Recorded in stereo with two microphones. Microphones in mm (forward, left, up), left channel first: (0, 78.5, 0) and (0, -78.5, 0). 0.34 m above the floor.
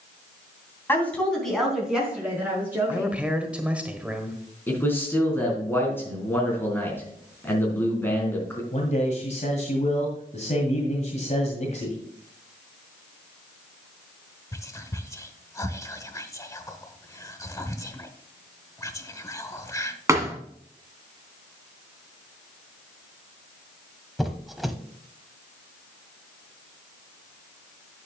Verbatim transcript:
I was told at the elders yesterday that I was I joking. repaired to my stateroom. It was still that white and wonderful night, and the blue band of cle- One day she says she will, the same evening she says Nixie.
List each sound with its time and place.
0.9 s a woman speaking: 15° left (ahead or behind), 3 m; by 3.2 s 15° right (ahead or behind), 5.5 m
2.9 s a man speaking: 10° right (ahead or behind), 1.3 m
4.7 s a man speaking: 15° left (ahead or behind), 3.5 m
8.7 s a man speaking: 50° left (ahead or behind), 1.9 m
14.5 s whispering: 20° left (ahead or behind), 0.9 m
20.1 s a thud: 20° right (ahead or behind), 1.5 m
24.2 s a squeak: centre (ahead or behind), 0.8 m